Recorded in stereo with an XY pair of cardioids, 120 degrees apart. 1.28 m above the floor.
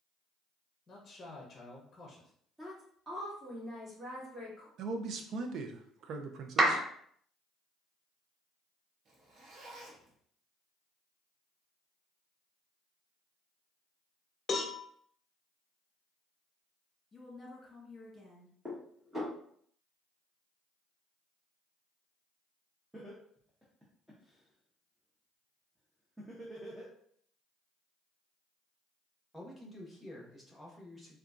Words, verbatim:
Not shy, child, cautious. That's awfully nice raspberry. That will be splendid, cried the princess. You will never come here again. All we can do here is to offer you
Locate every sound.
0.9 s a man speaking: 25° left, 0.9 m
2.6 s a woman speaking: 25° right, 2.0 m
4.8 s a man speaking: 60° right, 0.5 m
6.6 s a clap: 30° right, 0.6 m
9.1 s a zipper: 45° right, 1.1 m
14.5 s a cowbell: 35° left, 0.6 m
17.1 s a woman speaking: 20° left, 1.5 m
18.6 s dishes clattering: 15° right, 1.5 m
22.9 s laughter: 5° right, 0.8 m
29.3 s a man speaking: straight ahead, 1.2 m